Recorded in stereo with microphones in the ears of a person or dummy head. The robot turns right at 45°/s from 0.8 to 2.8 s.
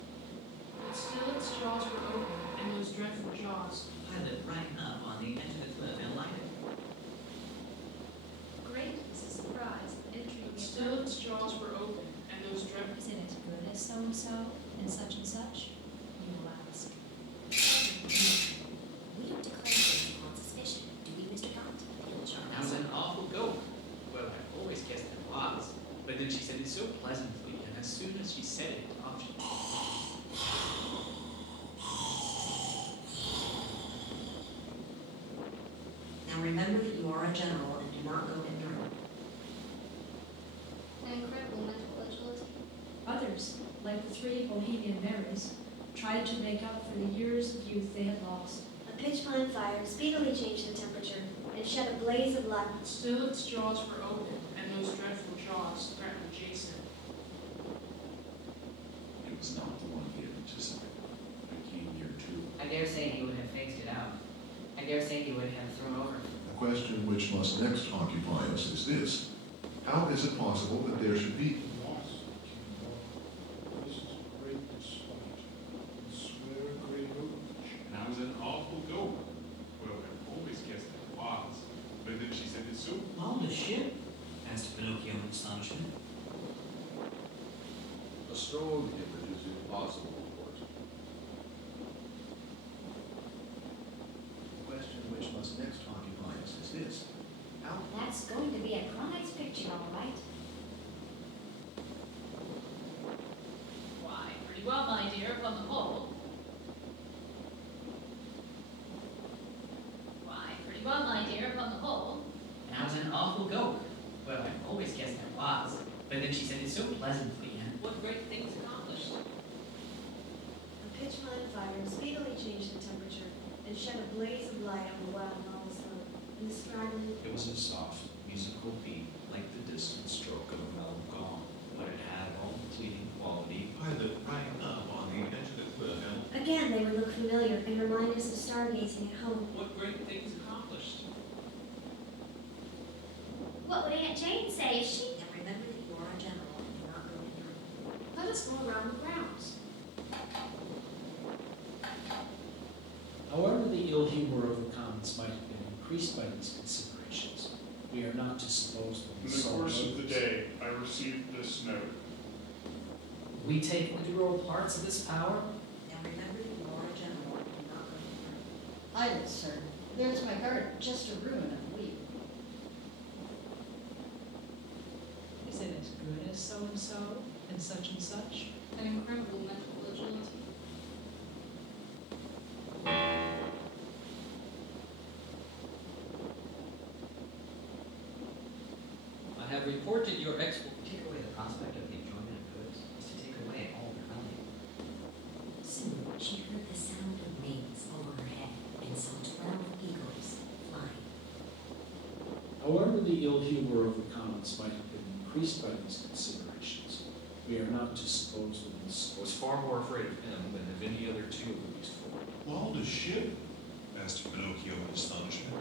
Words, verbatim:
Still, its jaws were open, and those dreadful jaws. Pilot brightened up on the edge of the cliff and lighted. Great was the surprise, intrigue. Still, its jaws were open, and those dreadful. Isn't it good as so and so and such and such? You will ask. We don't declare things upon suspicion, do we, Mister Gaunt? That was an awful go. Well, I always guessed it was, but then she said it so pleasantly, and as soon as she said it, off she. Now remember that you are a general and do not go ignorant. An incredible mental agility. Others, like the three Bohemian Marys, tried to make up for the years of youth they had lost. A pitch-pine fire speedily changed the temperature and shed a blaze of light. Still, its jaws were open, and those dreadful jaws threatened Jason. It was not the one he had anticipated. I came here too. I dare say he would have faked it out. I dare say he would have thrown over. The question which must next occupy us is this. How is it possible that there should be loss, King? This is great despite, and swear great outrage. And I was an awful go. Well, I always guessed it was, but then she said it so. On the ship? Asked Pinocchio in astonishment. A strong image is impossible, of course. The question which must next occupy us is this. How? That's going to be a prize picture, all right. Why, pretty well, my dear, upon the whole. Why, pretty well, my dear, upon the whole. And I was an awful go. Well, I always guessed there was, but then she said it so pleasantly, and what great things accomplished. A pitch-pine fire speedily changed the temperature and shed a blaze of light on the wild Nava's home. In the straggling... It was a soft, musical beat, like the distant stroke of a mellow gong, but it had all the fleeting quality. Pilot brightened up on the edge of the cliff and... Again, they would look familiar and remind us of stargazing at home. What great things accomplished. What would Aunt Jane say if she... Now remember that you are a general and do not go ignorant. Let us go around the grounds. However the ill humor of the Commons might have been increased by these considerations, we are not to suppose that we saw... In the course of the day, I received this note. We take integral parts of this power? Now remember that you are a general and do not go ignorant. Idle, sir. There's my garden, just a ruin of wheat. Isn't it good as so-and-so and such and such? An incredible mental agility. I have reported your export. Take away the prospect of the enjoyment of goods is to take away all their value. Soon she heard the sound of wings over her head and saw twelve eagles flying. However the ill humor of the Commons might have been increased by these considerations, we are not to suppose that this was far more afraid of him than of any other two of the beastful. Well, the ship? Asked Pinocchio in astonishment.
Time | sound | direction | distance
0.8 | a woman speaking | 80° left | 1.4 m
4.0 | a man speaking | 60° left (ahead or behind) | 0.8 m
8.6 | a woman speaking | 65° right (ahead or behind) | 0.7 m
10.4 | a woman speaking | 35° right (ahead or behind) | 0.6 m
12.9 | a woman speaking | 65° right (ahead or behind) | 0.6 m
17.5 | a camera shutter | 75° left (ahead or behind) | 0.8 m
19.1 | a woman speaking | 85° right | 0.6 m
22.4 | a man speaking | 15° left (ahead or behind) | 0.6 m
29.4 | snoring | 70° right (ahead or behind) | 1.1 m
36.2 | a woman speaking | centre (ahead or behind) | 1.3 m
41.0 | a woman speaking | 20° right (ahead or behind) | 0.8 m
43.0 | a woman speaking | 5° right (ahead or behind) | 1.0 m
48.9 | a woman speaking | 25° left (ahead or behind) | 1.0 m
52.7 | a woman speaking | 60° right (ahead or behind) | 0.9 m
59.2 | a man speaking | 70° right (ahead or behind) | 0.8 m
62.6 | a man speaking | 25° left (ahead or behind) | 1.0 m
66.5 | a man speaking | 35° right (ahead or behind) | 0.5 m
71.6 | a man speaking | 30° left (ahead or behind) | 1.0 m
77.9 | a man speaking | 15° left (ahead or behind) | 1.3 m
83.2 | a man speaking | 20° right (ahead or behind) | 0.9 m
88.3 | a man speaking | 10° right (ahead or behind) | 0.9 m
94.5 | a man speaking | 5° right (ahead or behind) | 0.7 m
97.9 | a woman speaking | 30° right (ahead or behind) | 0.8 m
104.0 | a woman speaking | 30° right (ahead or behind) | 0.6 m
110.2 | a woman speaking | 30° right (ahead or behind) | 1.0 m
112.7 | a man speaking | 5° left (ahead or behind) | 1.3 m
117.8 | a woman speaking | 30° left (ahead or behind) | 0.8 m
120.8 | a woman speaking | 10° left (ahead or behind) | 1.3 m
127.2 | a man speaking | 60° left (ahead or behind) | 0.7 m
133.7 | a man speaking | 40° right (ahead or behind) | 0.8 m
136.3 | a woman speaking | 15° right (ahead or behind) | 0.8 m
139.5 | a woman speaking | 35° left (ahead or behind) | 1.0 m
143.6 | a woman speaking | 80° left | 1.0 m
145.2 | a woman speaking | 45° right (ahead or behind) | 0.8 m
148.1 | a woman speaking | 55° left (ahead or behind) | 0.7 m
150.1 | an alarm clock | 60° left (ahead or behind) | 1.0 m
153.3 | a man speaking | 35° right (ahead or behind) | 0.6 m
159.2 | a man speaking | 20° left (ahead or behind) | 1.2 m
163.4 | a man speaking | 30° left (ahead or behind) | 0.8 m
165.9 | a woman speaking | 25° left (ahead or behind) | 1.1 m
168.9 | a woman speaking | 35° right (ahead or behind) | 0.7 m
175.5 | a woman speaking | 5° right (ahead or behind) | 0.6 m
178.8 | a woman speaking | 45° left (ahead or behind) | 0.7 m
182.9 | a piano | 10° right (ahead or behind) | 0.6 m
189.4 | a man speaking | 10° right (ahead or behind) | 0.9 m
190.8 | a man speaking | 10° left (ahead or behind) | 1.4 m
195.6 | a woman speaking | 5° left (ahead or behind) | 1.3 m
202.6 | a man speaking | 25° left (ahead or behind) | 0.6 m
209.2 | a man speaking | centre (ahead or behind) | 0.5 m
212.4 | a man speaking | 20° left (ahead or behind) | 0.7 m